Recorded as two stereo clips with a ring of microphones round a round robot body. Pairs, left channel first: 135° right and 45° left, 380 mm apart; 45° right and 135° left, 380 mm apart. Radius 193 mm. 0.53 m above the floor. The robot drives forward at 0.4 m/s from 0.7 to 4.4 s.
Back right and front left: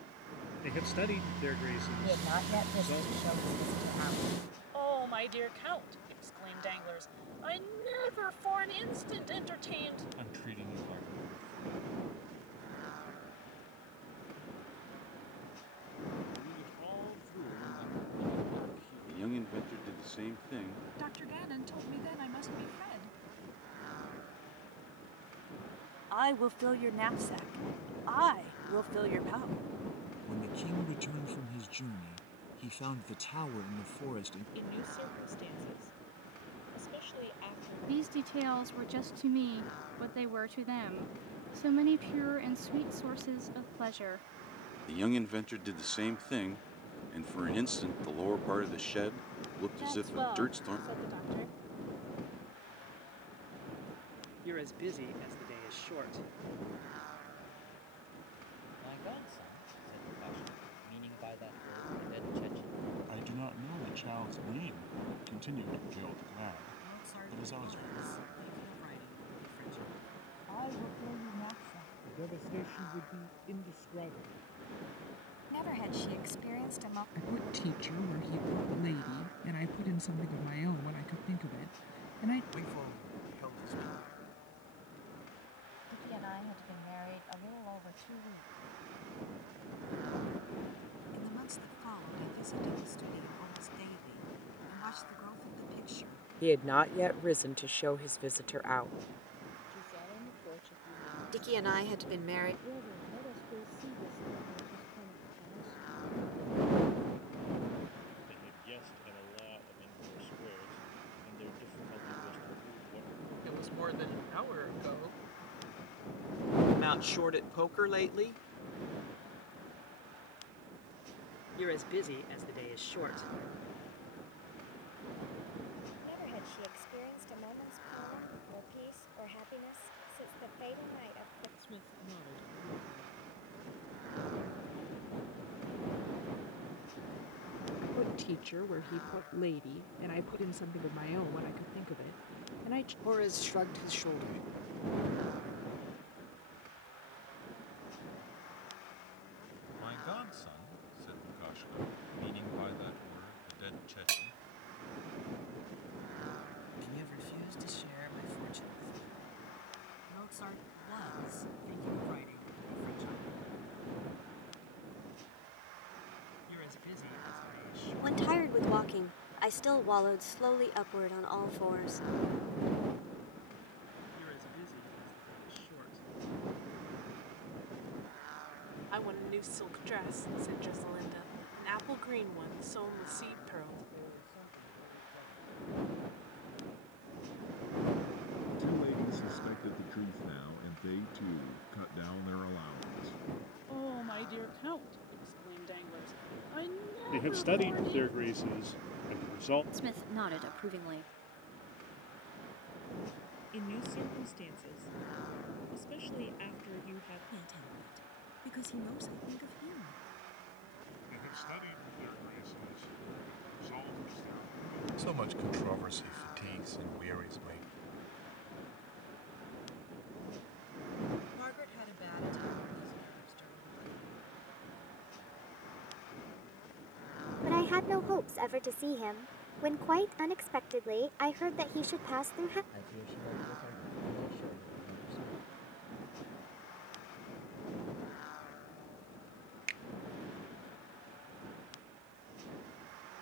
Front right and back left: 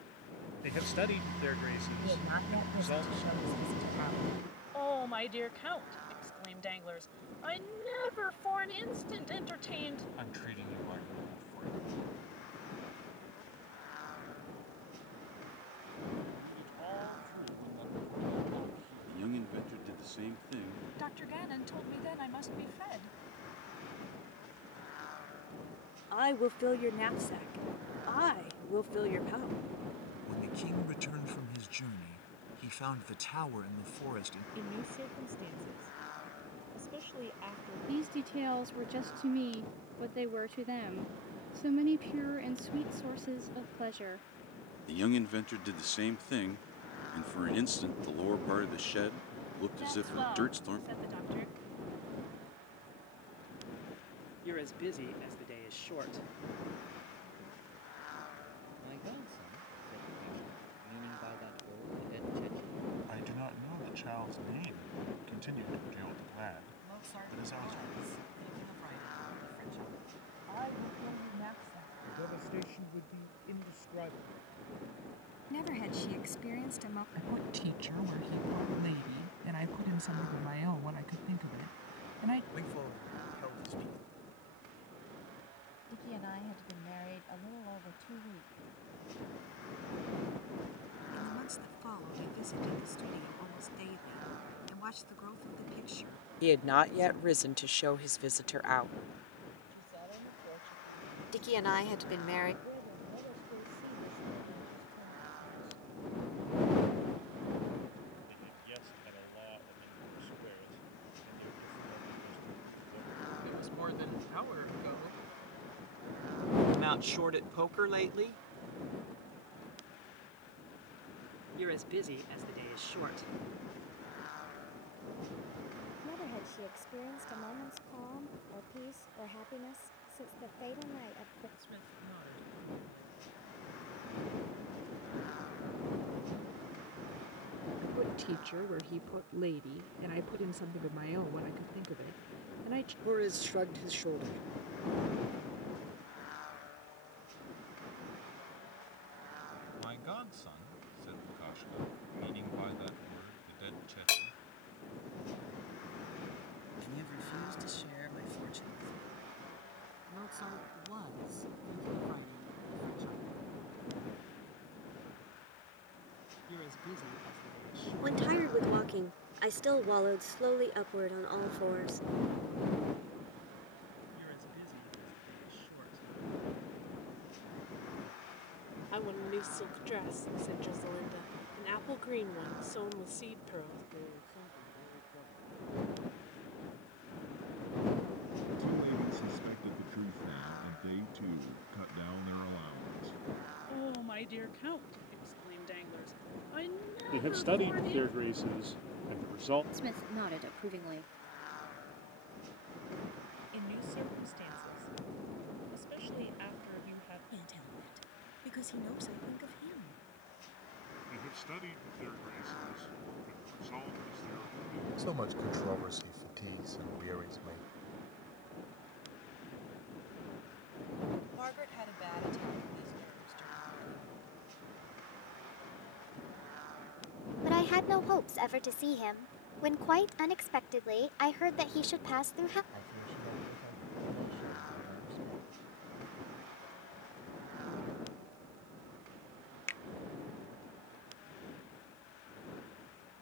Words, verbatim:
They have studied their graces. He had not yet wished so. to show his visit to Alice. Oh, my dear Count, exclaimed Danglars, I never for an instant entertained... I'm treating you well. The young inventor did the same thing. Doctor Gannon told me then I must be fed. I will fill your knapsack. I will fill your pouch. When the king returned from his journey, he found the tower in the forest in, in new circumstances, especially after... These details were just to me what they were to them, so many pure and sweet sources of pleasure. The young inventor did the same thing, and for an instant the lower part of the shed looked as if a dirt storm... said the doctor. You're as busy as the day is short. My grandson, meaning by that word, I do not know the child's name, continued Gilles de Glad. But as I was... I will fill your knapsack. The devastation would be indescribable. Never had she experienced a mo- A book teacher where he put lady, and I put in something of my own when I could think of it. And I... Wingfold held his peace. Dickie and I had been married a little over two weeks. In the months that followed, I visited the studio almost daily and watched the growth of the picture. He had not yet risen to show his visitor out. Dickie and I had been married... It was more than an hour ago. Come out short at poker lately? You're as busy as the day is short. Never had she experienced a moment's calm, or peace, or happiness since the fatal night of Portsmouth Road. I put teacher where he put lady, and I put in something of my own when I could think of it. And I... Horace shrugged his shoulders. My godson, said Lukashka, meaning by that word the dead Chechen. You have refused to share my fortune with me. Mozart was thinking of writing French opera. You're as busy as the day is short. When tired with walking, I still wallowed slowly upward on all fours. You're as busy as the day is short. I want a new silk dress, said Drusilla, an apple green one sewn with seed pearls. Two ladies suspected the truth now, and they too cut down their allowance. Oh, my dear Count, exclaimed Danglars, I never They have studied their graces, and the result... Smith nodded approvingly. In new circumstances, especially after you have... Can't tell that, because he knows I think of him. They have studied their graces, and the result is their own... So much controversy fatigues and wearies me. Margaret had a bad time with visitors during the But I had no hopes ever to see him, when quite unexpectedly I heard that he should pass through Ha-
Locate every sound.
0.6 s a man speaking: 70° right
2.0 s a woman speaking: 80° left; by 4.2 s 95° left
4.7 s a woman speaking: 40° left
10.2 s a man speaking: 25° right
16.4 s a man speaking: 170° left
19.1 s a man speaking: 140° left
21.0 s a woman speaking: 10° right
26.1 s a woman speaking: 20° left
30.2 s a man speaking: 60° right
34.5 s a woman speaking: 140° right
37.9 s a woman speaking: 70° left
44.9 s a man speaking: 50° right
49.8 s a woman speaking: 120° left
54.4 s a man speaking: straight ahead
58.8 s a man speaking: 160° right
63.1 s a man speaking: 120° left
66.8 s a man speaking: 170° left
70.5 s a woman speaking: 150° left
72.0 s a man speaking: 60° right
75.5 s a woman speaking: 115° right
77.2 s a woman speaking: 160° left
82.5 s a man speaking: 100° right
85.9 s a woman speaking: 115° right
91.1 s a woman speaking: 95° right
96.4 s a woman speaking: 50° right
99.7 s a woman speaking: 150° left
101.3 s a woman speaking: 10° right
102.6 s a woman speaking: 125° left
108.3 s a man speaking: 155° left
113.4 s a woman speaking: 95° left
116.7 s a man speaking: 175° left
121.6 s a man speaking: 170° left
126.0 s a woman speaking: 130° right
131.6 s a woman speaking: 150° left
137.8 s a woman speaking: straight behind
143.0 s a man speaking: 170° right
149.8 s a man speaking: 175° left
154.1 s a bell: 15° right
156.8 s a man speaking: 105° right
160.1 s a man speaking: 145° right
166.5 s a man speaking: 125° right
168.0 s a woman speaking: 170° right
174.2 s a man speaking: 170° left
178.9 s a woman speaking: 25° left
183.9 s a man speaking: 110° right
188.5 s a man speaking: 175° left
193.7 s a woman speaking: 70° right
197.1 s a man speaking: 170° right
199.7 s a woman speaking: 80° left
203.5 s a woman speaking: 155° left
207.3 s a woman speaking: 80° right
211.1 s a man speaking: 135° right
215.0 s a man speaking: 55° left
221.3 s a woman speaking: 75° right
227.4 s a woman speaking: 40° right
232.7 s a man speaking: 160° left
239.7 s a finger snap: 30° left